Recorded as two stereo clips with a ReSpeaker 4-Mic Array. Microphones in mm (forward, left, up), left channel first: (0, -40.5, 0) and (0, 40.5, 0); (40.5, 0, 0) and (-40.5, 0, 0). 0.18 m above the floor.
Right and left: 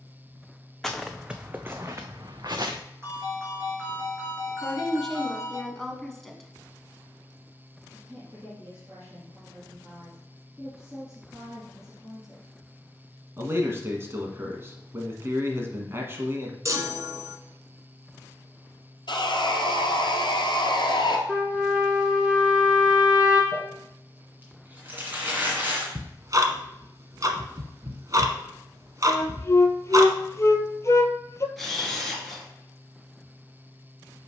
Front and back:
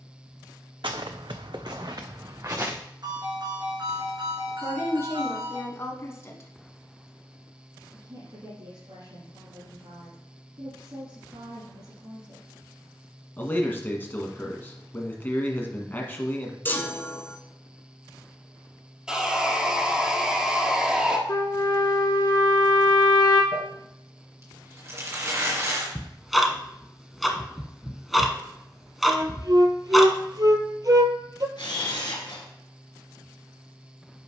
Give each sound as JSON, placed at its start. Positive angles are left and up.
{"t": 0.8, "sound": "footsteps", "azimuth_deg": -175, "distance_m": 0.8}
{"t": 3.0, "sound": "a ringtone", "azimuth_deg": 150, "distance_m": 4.0}
{"t": 4.6, "sound": "a woman speaking", "azimuth_deg": -5, "distance_m": 1.3}
{"t": 7.9, "sound": "a woman speaking", "azimuth_deg": 170, "distance_m": 3.5}
{"t": 13.4, "sound": "a man speaking", "azimuth_deg": 50, "distance_m": 1.5}
{"t": 16.6, "sound": "a chime", "azimuth_deg": 55, "distance_m": 0.8}
{"t": 19.1, "sound": "sawing", "azimuth_deg": -100, "distance_m": 1.1}
{"t": 21.3, "sound": "a trumpet", "azimuth_deg": 15, "distance_m": 2.5}
{"t": 23.5, "sound": "crumpling", "azimuth_deg": 145, "distance_m": 2.0}
{"t": 25.9, "sound": "ticking", "azimuth_deg": 90, "distance_m": 0.9}
{"t": 29.1, "sound": "a flute", "azimuth_deg": -140, "distance_m": 0.7}
{"t": 31.6, "sound": "a camera shutter", "azimuth_deg": 0, "distance_m": 1.9}